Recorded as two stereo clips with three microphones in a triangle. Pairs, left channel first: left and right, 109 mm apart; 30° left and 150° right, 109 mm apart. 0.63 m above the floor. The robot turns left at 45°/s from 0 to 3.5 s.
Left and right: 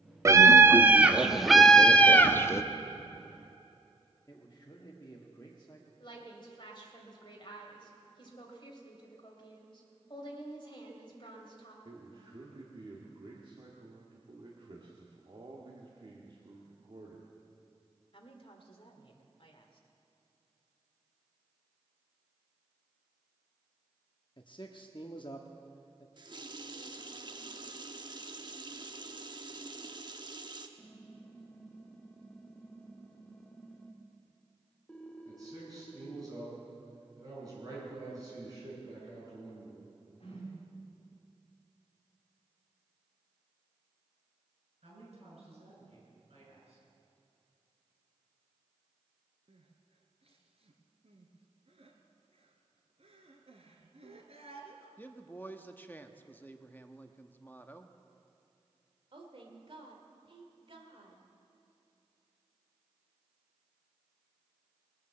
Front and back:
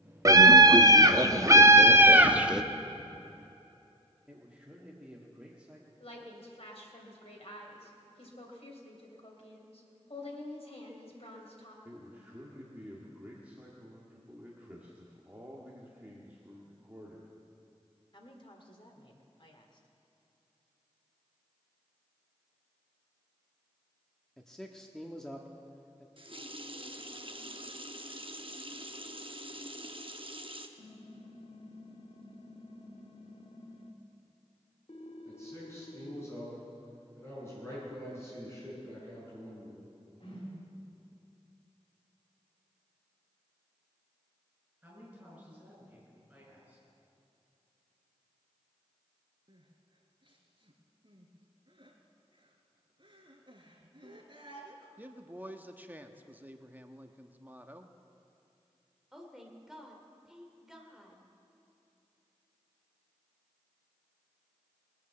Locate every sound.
0.2 s a scream: 125° right, 0.7 m; by 2.6 s 130° left, 0.7 m
4.3 s a man speaking: 135° left, 1.4 m
6.0 s a woman speaking: 50° left, 2.5 m
11.8 s a man speaking: 80° right, 1.5 m
18.1 s a woman speaking: 65° left, 1.7 m
24.4 s a man speaking: 115° left, 0.8 m
26.2 s a running tap: 125° right, 0.8 m
30.8 s typing on a keyboard: 15° left, 0.9 m
35.3 s a man speaking: 35° right, 6.5 m
40.2 s a whoosh: 60° left, 4 m
44.8 s a woman speaking: 70° right, 7 m
49.5 s crying: 110° right, 1.8 m
55.0 s a man speaking: 150° left, 0.7 m
59.1 s a woman speaking: 65° right, 2 m